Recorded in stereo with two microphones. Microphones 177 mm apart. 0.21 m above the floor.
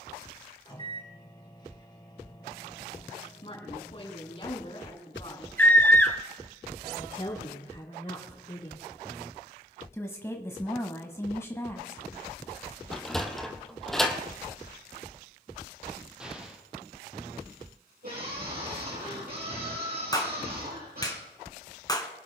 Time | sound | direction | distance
0.7 | a microwave | 25° left (ahead or behind) | 3.5 m
3.4 | a woman speaking | 35° left (ahead or behind) | 6.5 m
5.6 | a scream | 10° left (ahead or behind) | 1.6 m
7.0 | a woman speaking | 25° left (ahead or behind) | 5 m
9.9 | a woman speaking | 15° left (ahead or behind) | 1.1 m
12.9 | a sliding door | centre (ahead or behind) | 1.8 m
16.2 | an explosion | 5° right (ahead or behind) | 3 m
18.0 | a scream | 60° right (ahead or behind) | 5.5 m
20.1 | a clap | 20° left (ahead or behind) | 1.8 m